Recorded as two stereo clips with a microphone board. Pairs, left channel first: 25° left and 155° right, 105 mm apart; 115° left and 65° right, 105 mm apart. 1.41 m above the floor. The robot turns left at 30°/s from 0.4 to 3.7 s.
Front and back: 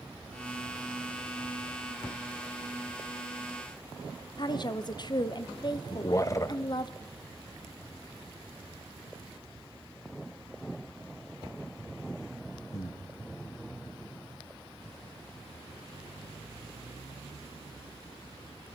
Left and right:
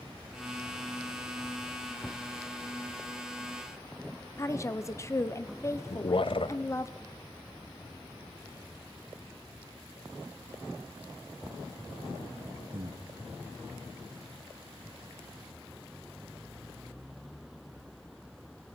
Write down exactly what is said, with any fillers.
Khadija was a true and faithful wife and loved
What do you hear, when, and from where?
4.4 s a woman speaking: 55° left, 0.6 m
5.9 s a man speaking: 80° left, 0.5 m
12.7 s breathing: 30° right, 1.0 m